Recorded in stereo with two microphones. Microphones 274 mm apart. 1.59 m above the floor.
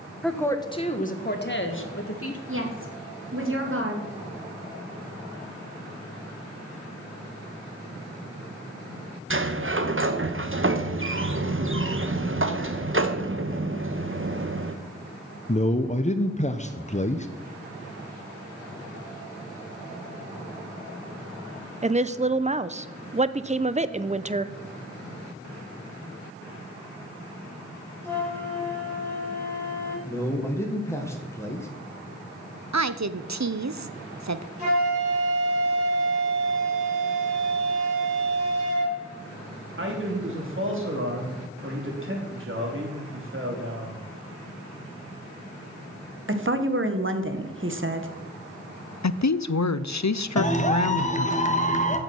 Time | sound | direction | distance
0.2 | a woman speaking | centre (ahead or behind) | 1.4 m
2.5 | a woman speaking | 45° right (ahead or behind) | 3 m
9.3 | a sliding door | 50° right (ahead or behind) | 1.0 m
15.5 | a man speaking | 25° left (ahead or behind) | 0.7 m
21.8 | a woman speaking | 25° right (ahead or behind) | 0.6 m
28.0 | a flute | 10° left (ahead or behind) | 3 m
30.1 | a man speaking | 10° left (ahead or behind) | 1.9 m
32.7 | a woman speaking | 75° right (ahead or behind) | 0.7 m
34.6 | a flute | 25° right (ahead or behind) | 7 m
39.8 | a man speaking | 50° right (ahead or behind) | 3 m
46.3 | a woman speaking | 45° right (ahead or behind) | 1.3 m
49.0 | a woman speaking | 80° left | 0.6 m
50.4 | a clap | 25° left (ahead or behind) | 1.1 m